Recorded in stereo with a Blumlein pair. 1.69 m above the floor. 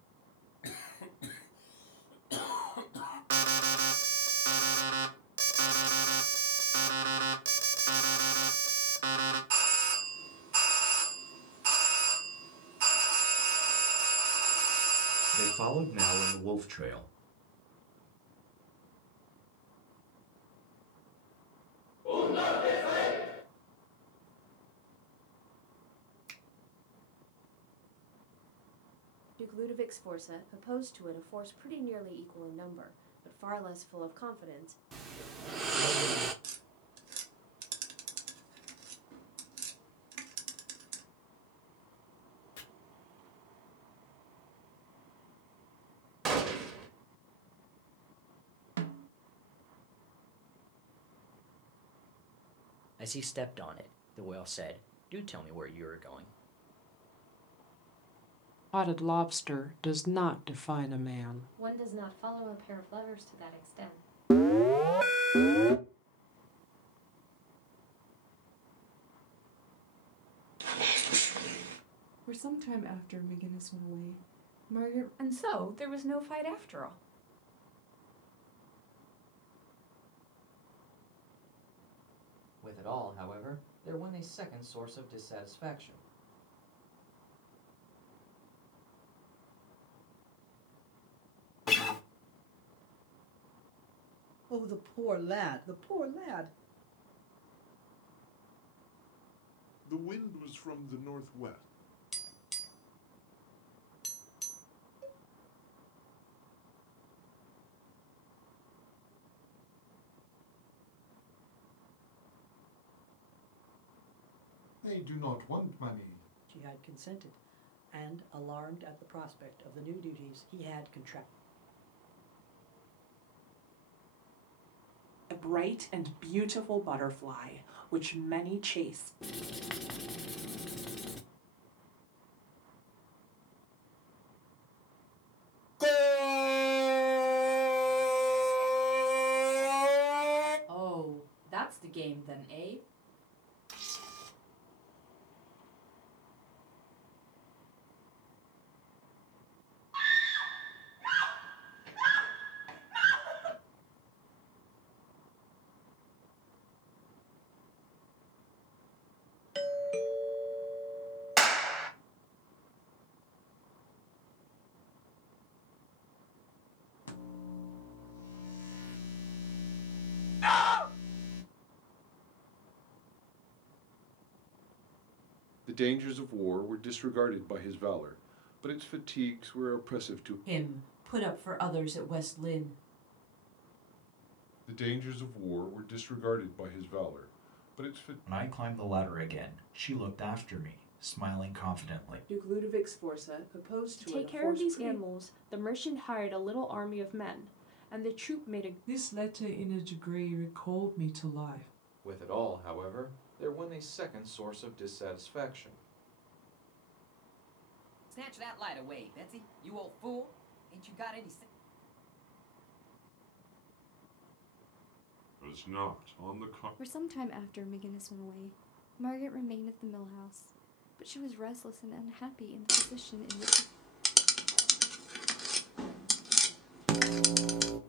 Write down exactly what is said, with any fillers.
They followed now in the wolf trail. Duke Ludovic Sforza opposed to it a force pretty nearly equal in number, but far less full of confidence. As he stepped on it, the whale said, "Do tell me where you are going." Potted lobster does not define a man. One does not follow a pair of levers to that extent. For some time after McGinnis went away, Margaret... And so, there was no fight after all. With it all, however, there went a second source of dissatisfaction. Oh, the poor lad, the poor lad. The wind was from the northwest. They do not want money. She had consented, and, alarmed at the prospect of the new duties he had contracted. A bright and beautiful butterfly, which many chase. Oh, that's the game then, eh? The dangers of war were disregarded by his valor, but its fatigues were oppressive to him, put up for others at West Lynn. The dangers of war were disregarded by his valor, but its fatigues... When I climbed the ladder again, she looked after me, smiling confidently. Duke Ludovic Sforza proposed to, to take care of these animals. The merchant hired a little army of men, and the troop made a... This letter in a degree recalled me to life. With it all, however, there went a second source of dissatisfaction. Snatch that light away, Betsy, you old fool. Ain't you got any sense? Was not on the con- For some time after McGinnis went away, Margaret remained at the mill house, but she was restless and unhappy in the position in which...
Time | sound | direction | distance
0.6 | a cough | 60° left | 0.9 m
3.3 | an alarm | 60° right | 0.7 m
9.5 | a doorbell | 50° right | 0.9 m
15.3 | a man speaking | 30° right | 1.3 m
22.1 | a shout | 40° left | 0.7 m
26.3 | a finger snap | 25° right | 1.2 m
29.4 | a woman speaking | 55° right | 0.6 m
34.9 | snoring | 20° right | 0.7 m
36.4 | tapping | 45° right | 0.7 m
42.6 | chopping | 55° left | 0.8 m
46.2 | a gunshot | 25° right | 0.9 m
48.8 | a snare drum | 65° right | 0.5 m
53.0 | a man speaking | 10° right | 0.7 m
58.7 | a woman speaking | 10° left | 0.5 m
61.6 | a woman speaking | 60° right | 1.0 m
64.3 | an alarm | straight ahead | 0.5 m
70.6 | a sneeze | 65° right | 0.6 m
72.3 | a woman speaking | 55° right | 0.6 m
75.2 | a woman speaking | 10° right | 0.8 m
82.6 | a man speaking | 40° right | 1.3 m
91.7 | a guitar | 20° left | 0.6 m
94.5 | a man speaking | 40° right | 0.6 m
99.8 | a man speaking | 50° left | 0.6 m
102.1 | tapping | 10° left | 0.7 m
105.0 | a cowbell | 35° right | 1.3 m
114.8 | a man speaking | 65° left | 1.1 m
116.5 | a man speaking | 50° right | 0.7 m
125.3 | a woman speaking | 45° right | 0.9 m
129.2 | writing | 10° left | 0.6 m
135.8 | a shout | 10° left | 0.8 m
140.7 | a woman speaking | 25° right | 1.2 m
143.7 | a camera shutter | 45° right | 1.0 m
149.9 | a scream | 35° right | 1.3 m
159.6 | a doorbell | 10° right | 0.7 m
161.4 | a clap | 10° right | 0.9 m
167.1 | a microwave | 65° left | 1.1 m
170.4 | a scream | 20° left | 0.8 m
175.7 | a man speaking | 40° right | 0.6 m
180.5 | a woman speaking | 40° right | 1.4 m
184.7 | a man speaking | 45° left | 0.8 m
188.3 | a man speaking | 30° right | 1.3 m
192.3 | a woman speaking | 45° right | 0.9 m
194.0 | a woman speaking | 5° left | 0.5 m
198.9 | a woman speaking | 35° right | 1.4 m
202.0 | a man speaking | 35° right | 1.0 m
208.1 | a man speaking | 15° right | 1.0 m
215.4 | a man speaking | 35° right | 1.4 m
216.8 | a woman speaking | 25° left | 0.5 m
222.7 | tapping | 5° left | 0.6 m
226.9 | a microwave | 15° right | 0.7 m